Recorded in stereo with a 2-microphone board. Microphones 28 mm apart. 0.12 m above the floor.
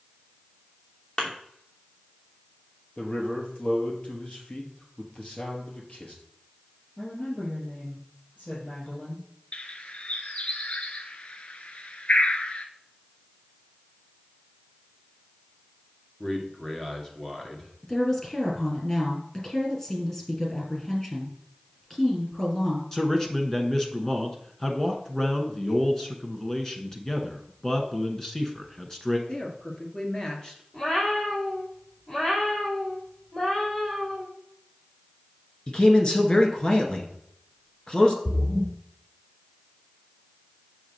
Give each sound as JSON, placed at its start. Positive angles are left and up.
{"t": 1.2, "sound": "a thud", "side_deg": 40, "distance_m": 2.5}
{"t": 3.0, "sound": "a man speaking", "side_deg": 50, "distance_m": 2.5}
{"t": 7.0, "sound": "a woman speaking", "side_deg": 65, "distance_m": 3.5}
{"t": 9.5, "sound": "a bird", "side_deg": 50, "distance_m": 0.8}
{"t": 16.2, "sound": "a man speaking", "side_deg": 25, "distance_m": 1.8}
{"t": 17.8, "sound": "a woman speaking", "side_deg": 20, "distance_m": 3.0}
{"t": 22.9, "sound": "a man speaking", "side_deg": 15, "distance_m": 1.1}
{"t": 29.3, "sound": "a woman speaking", "side_deg": 30, "distance_m": 2.0}
{"t": 30.7, "sound": "a cat meowing", "side_deg": 25, "distance_m": 2.5}
{"t": 35.7, "sound": "a man speaking", "side_deg": 35, "distance_m": 1.5}
{"t": 38.2, "sound": "a splash", "side_deg": 5, "distance_m": 1.8}